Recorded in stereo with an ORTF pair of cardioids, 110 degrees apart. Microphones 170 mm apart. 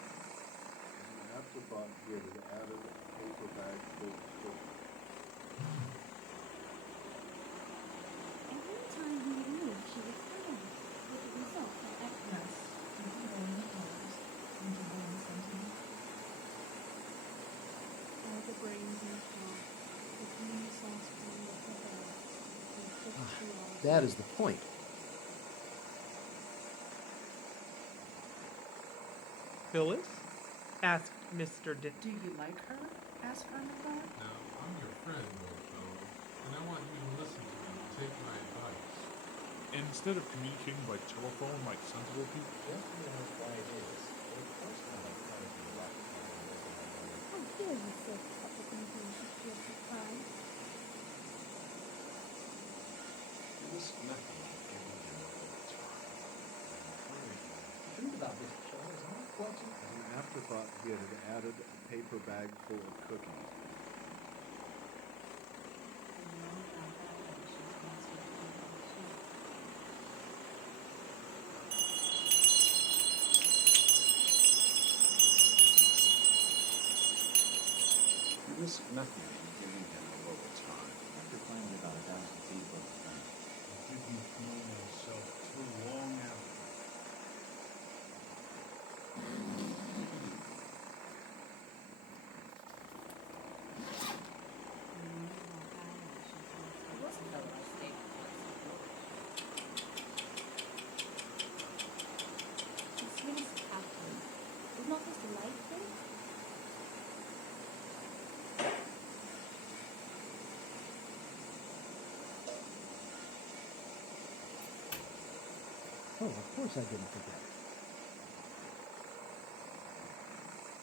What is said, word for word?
Een afterband via de added paperback full script. Every time he moved, she would fail, with the result that Agnes would be rolling the holes into one sentence. All the brains in the pot, the green saucepan with the hair, and cooked two hours. That is the point. Phyllis? Asked Mister D. Do you like her? Asked Ermengarde. Now, I'm your friend, little fellow, and I want you to listen to me and take my advice. And instead of communicating by telephone like sensible people? Gently knows why it is. But of course not like trying to rock the How dare you say such a thing to me, Mister Surprise? It was nothing like giving you a little time. The truth about this show is not what you As an afterthought, he had added a paper bag full of cookies. You risk nothing in giving him a little time. After climbing about a thousand feet above the ground, I didn't know myself too long after. Oh, of course I didn't forget.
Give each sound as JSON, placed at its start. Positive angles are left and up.
{"t": 1.0, "sound": "a man speaking", "azimuth_deg": 30, "distance_m": 2.0}
{"t": 5.6, "sound": "a phone buzzing", "azimuth_deg": 55, "distance_m": 0.8}
{"t": 8.5, "sound": "a woman speaking", "azimuth_deg": -70, "distance_m": 1.1}
{"t": 12.2, "sound": "a woman speaking", "azimuth_deg": 30, "distance_m": 3.5}
{"t": 18.2, "sound": "a woman speaking", "azimuth_deg": -45, "distance_m": 0.9}
{"t": 23.2, "sound": "a man speaking", "azimuth_deg": 60, "distance_m": 0.6}
{"t": 29.7, "sound": "a woman speaking", "azimuth_deg": 5, "distance_m": 0.7}
{"t": 32.0, "sound": "a woman speaking", "azimuth_deg": -60, "distance_m": 1.3}
{"t": 34.2, "sound": "a man speaking", "azimuth_deg": 30, "distance_m": 3.5}
{"t": 39.7, "sound": "a man speaking", "azimuth_deg": 45, "distance_m": 0.5}
{"t": 42.6, "sound": "a man speaking", "azimuth_deg": 35, "distance_m": 3.0}
{"t": 47.3, "sound": "a woman speaking", "azimuth_deg": 35, "distance_m": 0.7}
{"t": 53.6, "sound": "a man speaking", "azimuth_deg": 65, "distance_m": 1.9}
{"t": 57.9, "sound": "a man speaking", "azimuth_deg": 65, "distance_m": 2.5}
{"t": 59.8, "sound": "a man speaking", "azimuth_deg": -60, "distance_m": 0.7}
{"t": 66.2, "sound": "a woman speaking", "azimuth_deg": 60, "distance_m": 2.5}
{"t": 71.7, "sound": "a bell", "azimuth_deg": -65, "distance_m": 0.6}
{"t": 78.5, "sound": "a man speaking", "azimuth_deg": -20, "distance_m": 1.0}
{"t": 81.2, "sound": "a man speaking", "azimuth_deg": -40, "distance_m": 0.9}
{"t": 83.7, "sound": "a man speaking", "azimuth_deg": 60, "distance_m": 2.0}
{"t": 89.2, "sound": "a zipper", "azimuth_deg": 30, "distance_m": 1.1}
{"t": 94.9, "sound": "a woman speaking", "azimuth_deg": -5, "distance_m": 1.7}
{"t": 96.9, "sound": "a man speaking", "azimuth_deg": 60, "distance_m": 1.5}
{"t": 99.4, "sound": "ticking", "azimuth_deg": 30, "distance_m": 1.9}
{"t": 103.0, "sound": "a woman speaking", "azimuth_deg": -35, "distance_m": 0.9}
{"t": 108.6, "sound": "a gunshot", "azimuth_deg": 45, "distance_m": 1.5}
{"t": 112.5, "sound": "a cowbell", "azimuth_deg": -65, "distance_m": 0.6}
{"t": 114.6, "sound": "a doorbell", "azimuth_deg": 35, "distance_m": 2.5}
{"t": 116.2, "sound": "a man speaking", "azimuth_deg": 30, "distance_m": 0.6}